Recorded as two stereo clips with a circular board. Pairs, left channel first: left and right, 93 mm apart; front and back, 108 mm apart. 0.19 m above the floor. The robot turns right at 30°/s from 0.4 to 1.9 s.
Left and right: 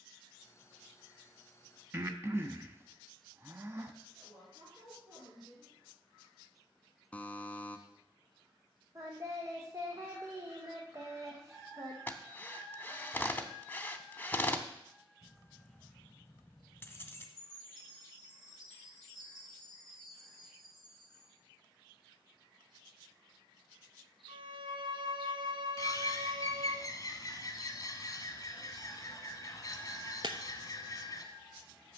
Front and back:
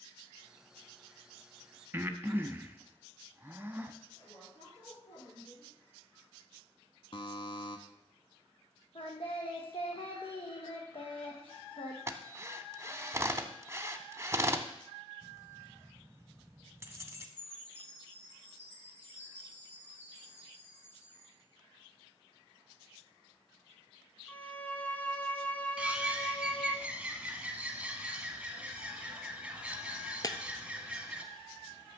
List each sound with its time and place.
1.9 s breathing: 125° right, 0.6 m
4.2 s a woman speaking: 20° right, 3 m
7.1 s a buzzer: 20° left, 0.8 m
8.9 s singing: 30° right, 2 m
12.1 s a drill: 140° left, 0.6 m
15.2 s keys jangling: 135° left, 0.8 m
17.4 s a chime: 105° right, 5 m
24.3 s a violin: 75° right, 0.6 m
25.8 s a bird: 105° left, 1.0 m
30.2 s breaking glass: 55° right, 0.6 m